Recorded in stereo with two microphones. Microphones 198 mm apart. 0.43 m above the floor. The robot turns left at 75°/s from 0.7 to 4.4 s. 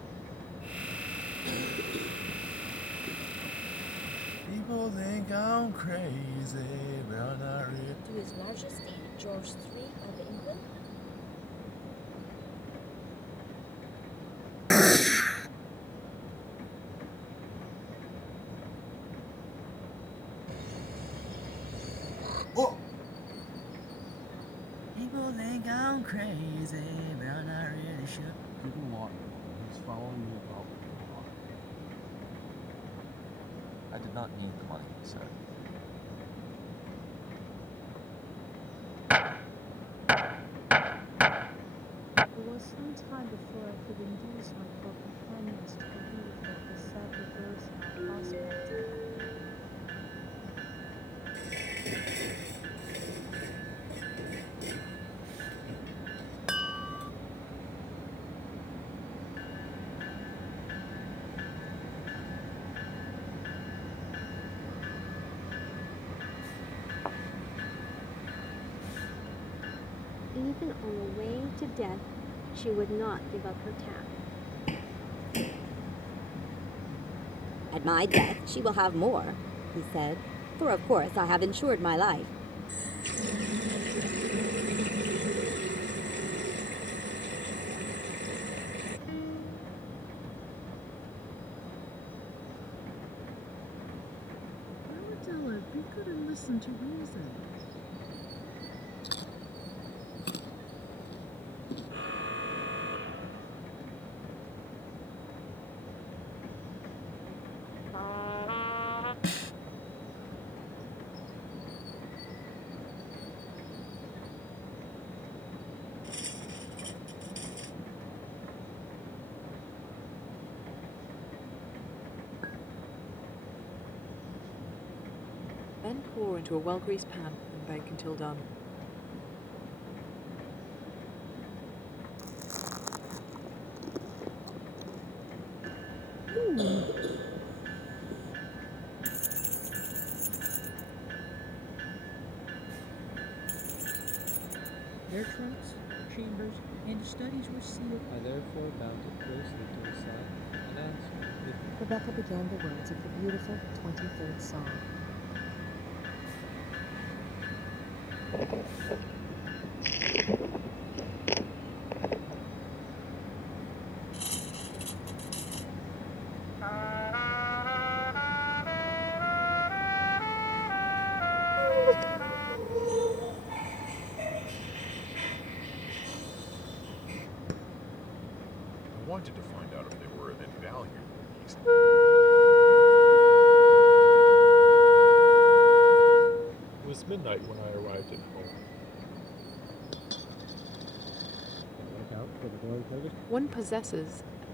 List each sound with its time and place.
1.4 s a cough: 45° right; by 3.3 s 175° left
4.5 s singing: 65° left (ahead or behind)
8.1 s a woman speaking: 30° left (ahead or behind)
14.7 s a gunshot: centre (ahead or behind)
20.5 s laughter: 50° right (ahead or behind)
22.6 s a shout: 20° left (ahead or behind)
24.9 s singing: 75° right (ahead or behind)
28.4 s a man speaking: 20° right (ahead or behind)
33.9 s a man speaking: 20° right (ahead or behind)
39.1 s a gunshot: 10° right (ahead or behind)
42.4 s a woman speaking: 15° right (ahead or behind)
48.0 s a doorbell: 10° right (ahead or behind)
51.3 s dishes clattering: 60° right (ahead or behind)
56.5 s a chime: 5° right (ahead or behind)
67.0 s a thud: 10° left (ahead or behind)
70.3 s a woman speaking: 5° left (ahead or behind)
74.7 s a door slam: 40° left (ahead or behind)
77.7 s a woman speaking: 25° right (ahead or behind)
82.7 s a running tap: 65° right (ahead or behind)
89.1 s a piano: 85° left
94.9 s a woman speaking: 70° left (ahead or behind)
99.0 s chewing: 60° left (ahead or behind)
101.9 s a car horn: 70° right (ahead or behind)
107.9 s a trumpet: 25° left (ahead or behind)
109.2 s a snare drum: 70° left (ahead or behind)
116.0 s cutlery clinking: 75° right (ahead or behind)
122.4 s a clink: 20° right (ahead or behind)
125.8 s a woman speaking: 10° left (ahead or behind)
132.2 s chewing: 10° right (ahead or behind)
136.6 s a cough: 85° right
139.1 s keys jangling: 35° right (ahead or behind)
145.1 s a man speaking: 55° right (ahead or behind)
148.1 s a man speaking: 55° left (ahead or behind)
151.8 s a woman speaking: 15° right (ahead or behind)
158.3 s a splash: 10° left (ahead or behind)
164.1 s cutlery clinking: 35° left (ahead or behind)
166.6 s a trumpet: 15° left (ahead or behind)
171.6 s laughter: 40° right (ahead or behind)
177.5 s a rattle: 70° right (ahead or behind)
178.9 s a man speaking: centre (ahead or behind)
181.7 s a flute: 25° left (ahead or behind)
186.8 s a man speaking: 35° right (ahead or behind)
189.9 s a dropped coin: 70° left (ahead or behind)
191.8 s a man speaking: 30° right (ahead or behind)
193.3 s a woman speaking: centre (ahead or behind)